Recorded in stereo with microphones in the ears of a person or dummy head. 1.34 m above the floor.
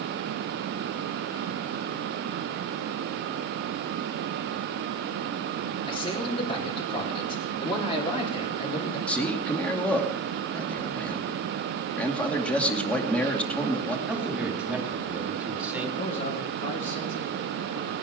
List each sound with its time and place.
5.8 s a man speaking: 35° left (ahead or behind), 4 m
9.1 s a man speaking: 15° left (ahead or behind), 2.5 m
14.1 s a man speaking: centre (ahead or behind), 3.5 m
16.0 s a man speaking: 30° left (ahead or behind), 2.5 m